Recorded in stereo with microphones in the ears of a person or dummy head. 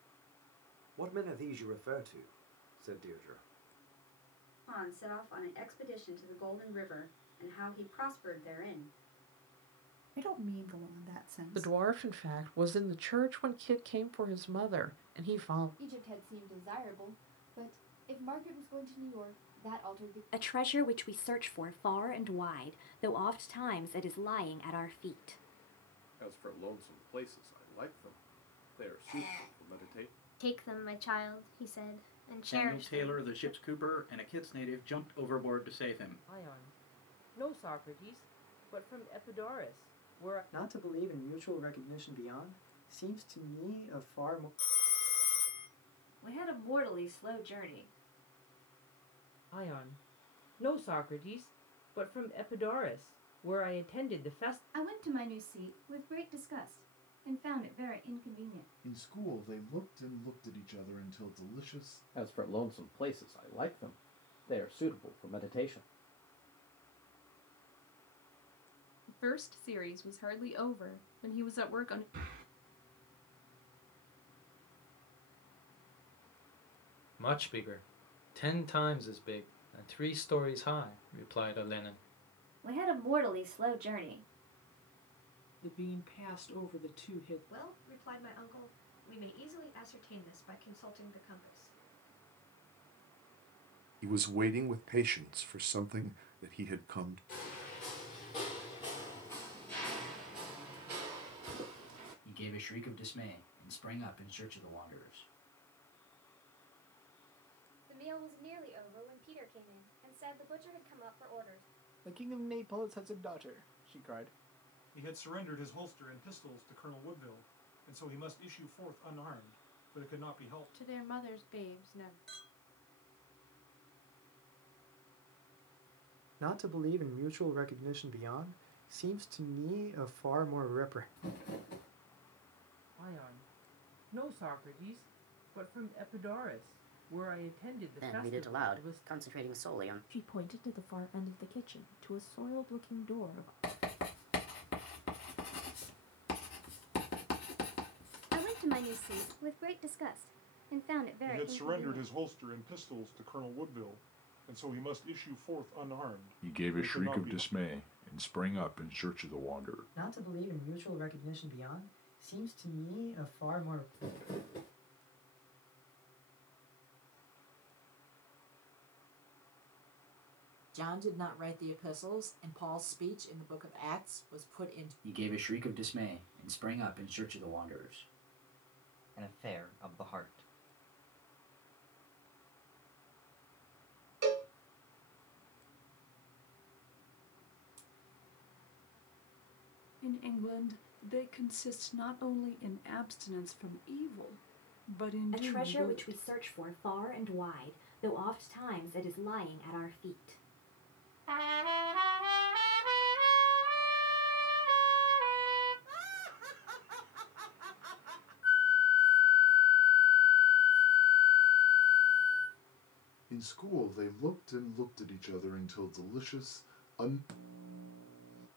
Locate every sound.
1.0 s a man speaking: 60° right (ahead or behind), 1.0 m
4.7 s a woman speaking: 70° left (ahead or behind), 2.5 m
10.2 s a woman speaking: 45° right (ahead or behind), 0.8 m
11.6 s a woman speaking: 60° right (ahead or behind), 0.6 m
15.8 s a woman speaking: 30° right (ahead or behind), 1.7 m
20.3 s a woman speaking: 45° left (ahead or behind), 0.6 m
26.2 s a man speaking: 50° left (ahead or behind), 0.9 m
29.1 s a squeak: 50° left (ahead or behind), 2 m
30.4 s a woman speaking: 75° left (ahead or behind), 0.8 m
32.5 s a man speaking: 65° left (ahead or behind), 0.9 m
36.3 s a man speaking: 20° left (ahead or behind), 0.6 m
40.5 s a man speaking: 75° left (ahead or behind), 1.0 m
44.6 s a phone ringing: 25° left (ahead or behind), 0.7 m
46.2 s a woman speaking: 60° left (ahead or behind), 2 m
49.5 s a man speaking: 35° left (ahead or behind), 0.7 m
54.7 s a woman speaking: 45° right (ahead or behind), 1.9 m
58.8 s a man speaking: 55° left (ahead or behind), 1.4 m
62.1 s a man speaking: 25° left (ahead or behind), 0.6 m
69.1 s a woman speaking: 75° left (ahead or behind), 0.8 m
72.1 s breathing: 45° right (ahead or behind), 1.2 m
77.2 s a man speaking: 50° left (ahead or behind), 1.0 m
82.6 s a woman speaking: 45° right (ahead or behind), 1.3 m
85.6 s a woman speaking: 55° left (ahead or behind), 2.5 m
87.5 s a woman speaking: 55° left (ahead or behind), 2.5 m
94.0 s a man speaking: 45° right (ahead or behind), 0.7 m
97.3 s footsteps: 45° left (ahead or behind), 2 m; by 102.2 s 30° right (ahead or behind), 2 m
102.2 s a man speaking: 60° left (ahead or behind), 2.5 m
107.9 s a woman speaking: 25° right (ahead or behind), 1.4 m
112.0 s a man speaking: 5° right (ahead or behind), 0.6 m
114.9 s a man speaking: 90° left, 2.5 m
120.7 s a woman speaking: 70° left (ahead or behind), 0.8 m
122.3 s a clink: centre (ahead or behind), 1.2 m
126.4 s a man speaking: 75° right (ahead or behind), 0.7 m
131.2 s crumpling: 45° left (ahead or behind), 2.5 m
133.0 s a man speaking: 65° right (ahead or behind), 1.1 m
138.0 s a man speaking: 75° right (ahead or behind), 0.7 m
140.1 s a woman speaking: 60° left (ahead or behind), 0.5 m
143.6 s writing: 50° left (ahead or behind), 2.5 m
148.3 s a woman speaking: 55° right (ahead or behind), 0.6 m
151.3 s a man speaking: 20° right (ahead or behind), 0.7 m
156.4 s a man speaking: centre (ahead or behind), 0.5 m
159.9 s a man speaking: 70° left (ahead or behind), 2.5 m
163.9 s crumpling: 25° left (ahead or behind), 1.6 m
170.7 s a woman speaking: 80° right, 1.6 m
175.0 s a man speaking: 65° right (ahead or behind), 1.8 m
179.2 s a man speaking: centre (ahead or behind), 1.1 m
184.2 s a cowbell: 55° right (ahead or behind), 2.0 m
187.8 s a pop: 20° right (ahead or behind), 1.6 m
190.0 s a woman speaking: 60° left (ahead or behind), 0.8 m
195.3 s a woman speaking: 55° left (ahead or behind), 1.0 m
201.3 s a trumpet: 20° right (ahead or behind), 1.1 m
205.8 s laughter: 55° right (ahead or behind), 1.7 m
208.4 s a flute: 60° left (ahead or behind), 1.0 m
213.3 s a man speaking: 80° left, 1.7 m
217.3 s a microwave: 60° right (ahead or behind), 1.0 m